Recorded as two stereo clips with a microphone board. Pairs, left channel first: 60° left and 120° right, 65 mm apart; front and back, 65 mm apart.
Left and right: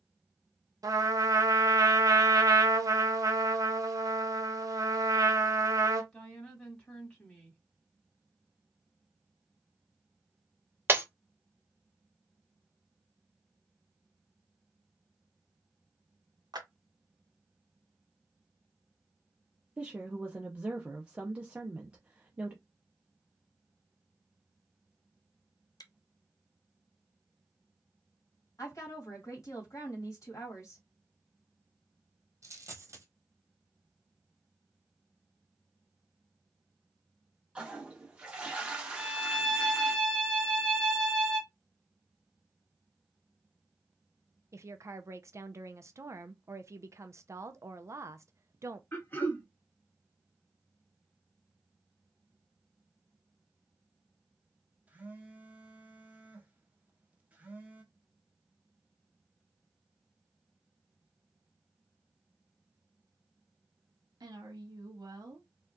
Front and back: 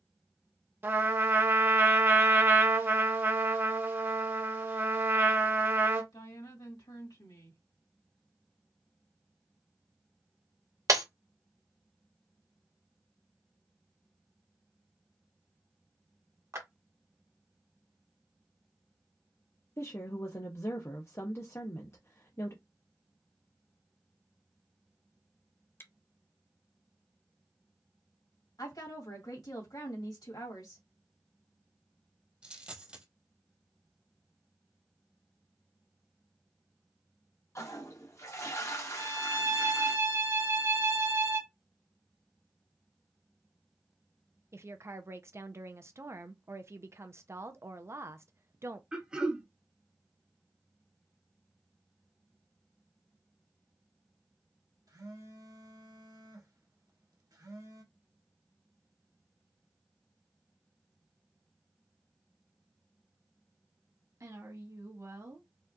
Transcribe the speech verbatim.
Diana then turned to me. Fisher, who was an observer of some discernment, noted I've gone over a great deal of ground in these two hours. If your car breaks down during a storm, or if you become stalled or lost, don't... And are you well?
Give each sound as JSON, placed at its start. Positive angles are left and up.
{"t": 0.8, "sound": "a trumpet", "azimuth_deg": -130, "distance_m": 0.7}
{"t": 6.1, "sound": "a woman speaking", "azimuth_deg": -15, "distance_m": 2.5}
{"t": 10.9, "sound": "breaking glass", "azimuth_deg": -170, "distance_m": 0.7}
{"t": 16.5, "sound": "a clap", "azimuth_deg": -135, "distance_m": 1.0}
{"t": 19.8, "sound": "a woman speaking", "azimuth_deg": -50, "distance_m": 0.6}
{"t": 25.8, "sound": "chewing", "azimuth_deg": 50, "distance_m": 0.5}
{"t": 28.6, "sound": "a woman speaking", "azimuth_deg": 20, "distance_m": 2.5}
{"t": 32.4, "sound": "a dropped coin", "azimuth_deg": -115, "distance_m": 1.4}
{"t": 37.5, "sound": "a toilet flushing", "azimuth_deg": -45, "distance_m": 0.9}
{"t": 39.0, "sound": "a violin", "azimuth_deg": 145, "distance_m": 1.0}
{"t": 44.5, "sound": "a woman speaking", "azimuth_deg": -145, "distance_m": 0.6}
{"t": 48.9, "sound": "throat clearing", "azimuth_deg": 110, "distance_m": 1.0}
{"t": 54.9, "sound": "a phone buzzing", "azimuth_deg": 175, "distance_m": 0.9}
{"t": 64.2, "sound": "a woman speaking", "azimuth_deg": -140, "distance_m": 1.4}